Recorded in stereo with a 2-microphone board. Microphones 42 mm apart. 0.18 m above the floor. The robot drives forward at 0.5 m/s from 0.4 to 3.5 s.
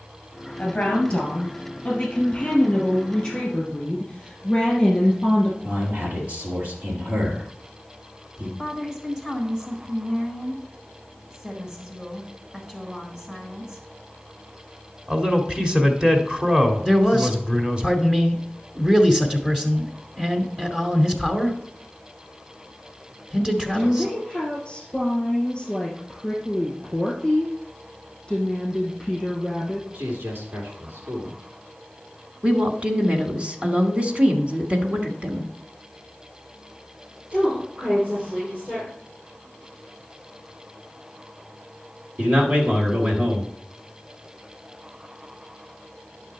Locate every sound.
0.6 s a woman speaking: 25° left (ahead or behind), 2.5 m; by 5.5 s 20° left (ahead or behind), 4 m
5.6 s a man speaking: 35° right (ahead or behind), 3 m
8.6 s a woman speaking: 5° right (ahead or behind), 1.3 m
15.1 s a man speaking: 20° right (ahead or behind), 1.1 m
16.9 s a man speaking: 15° right (ahead or behind), 1.0 m
23.7 s a woman speaking: 20° left (ahead or behind), 4 m
29.9 s a man speaking: 55° right (ahead or behind), 3 m
32.4 s a woman speaking: 30° right (ahead or behind), 1.2 m
37.3 s a woman speaking: 25° right (ahead or behind), 5.5 m
42.2 s a man speaking: 30° right (ahead or behind), 2.5 m